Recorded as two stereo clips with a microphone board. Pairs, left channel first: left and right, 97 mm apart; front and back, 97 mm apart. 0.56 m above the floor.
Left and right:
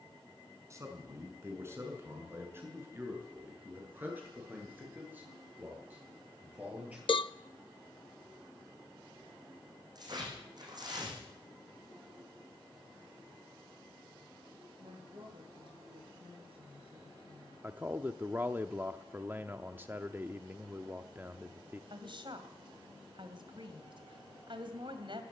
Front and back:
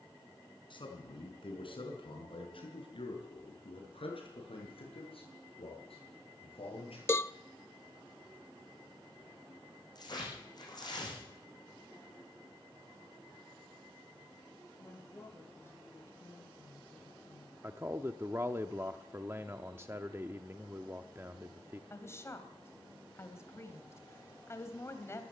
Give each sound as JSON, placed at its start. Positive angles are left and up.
{"t": 0.7, "sound": "a man speaking", "azimuth_deg": -30, "distance_m": 5.0}
{"t": 7.1, "sound": "a cowbell", "azimuth_deg": 65, "distance_m": 0.5}
{"t": 9.9, "sound": "tearing paper", "azimuth_deg": -45, "distance_m": 7.0}
{"t": 14.8, "sound": "a woman speaking", "azimuth_deg": -65, "distance_m": 7.0}
{"t": 17.6, "sound": "a man speaking", "azimuth_deg": -140, "distance_m": 0.7}
{"t": 21.9, "sound": "a woman speaking", "azimuth_deg": -60, "distance_m": 3.0}